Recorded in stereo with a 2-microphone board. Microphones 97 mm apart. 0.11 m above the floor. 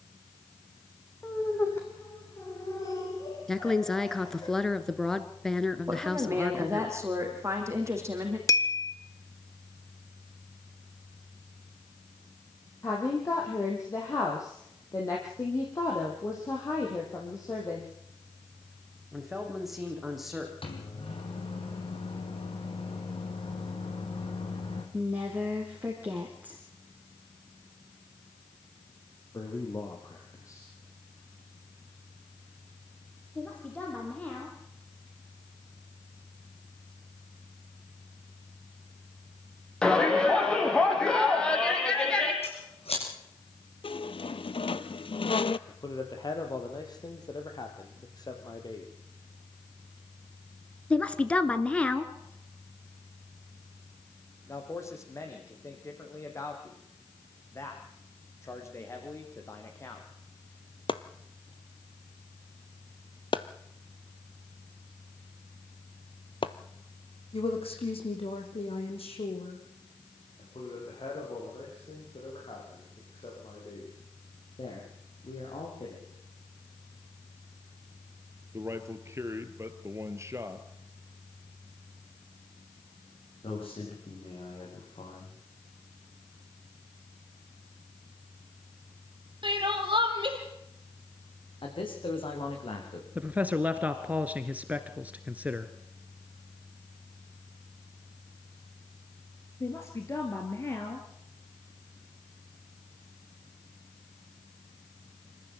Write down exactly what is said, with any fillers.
Jacqueline's eye caught the flutter of the broad banner of what the House of Arkle. What kind of man of that sort find to interest him in his... Having got her into the house, the next thing he thought of was to hide her from the servants. When Feldman seemed uncertain... Never forget. Early law practice. They must be done by now. Put it at the head of all the nice things that ever happened, except my baby. They must be done by now. Thou forcest many to think differently about thee. That charge they heavily to thine account. You will excuse me, Dorothy, I am sure. I put it at the head of all the nice things that ever happened, except my baby. There, we are all fitted. The rifle carried but the one shot. No sympathy may I ever find. They don't love me! At this, there was ironic laughter. The professor left off polishing his spectacles to consider. They must be done by now.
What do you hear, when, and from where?
1.2 s laughter: 20° left (ahead or behind), 5.5 m; by 4.5 s 45° left (ahead or behind), 7 m
3.5 s a woman speaking: 5° left (ahead or behind), 1.2 m
5.9 s a woman speaking: 30° right (ahead or behind), 5 m
8.5 s a bell: 35° left (ahead or behind), 1.3 m
12.8 s a woman speaking: 35° left (ahead or behind), 3.5 m
19.1 s a man speaking: centre (ahead or behind), 5.5 m
20.6 s a microwave: 65° left (ahead or behind), 4 m
24.9 s a woman speaking: 20° right (ahead or behind), 4.5 m
29.3 s a man speaking: 35° left (ahead or behind), 3 m
33.4 s a woman speaking: 15° left (ahead or behind), 4 m
39.8 s a shout: 10° left (ahead or behind), 4.5 m
42.4 s scissors: 85° left, 9 m
43.8 s a squeak: 65° left (ahead or behind), 0.6 m
45.7 s a man speaking: 45° left (ahead or behind), 3.5 m
50.9 s a woman speaking: 15° left (ahead or behind), 1.3 m
54.5 s a man speaking: 30° left (ahead or behind), 5 m
60.9 s chopping: 60° left (ahead or behind), 1.0 m
67.3 s a woman speaking: 75° left (ahead or behind), 5 m
70.4 s a man speaking: 65° left (ahead or behind), 8 m
74.6 s a man speaking: 75° left (ahead or behind), 6.5 m
78.5 s a man speaking: 30° right (ahead or behind), 1.9 m
83.4 s a man speaking: 65° left (ahead or behind), 8.5 m
89.4 s crying: 55° right (ahead or behind), 3 m
91.6 s a man speaking: 60° left (ahead or behind), 6 m
93.2 s a man speaking: 15° right (ahead or behind), 1.3 m
99.6 s a woman speaking: 30° left (ahead or behind), 2.5 m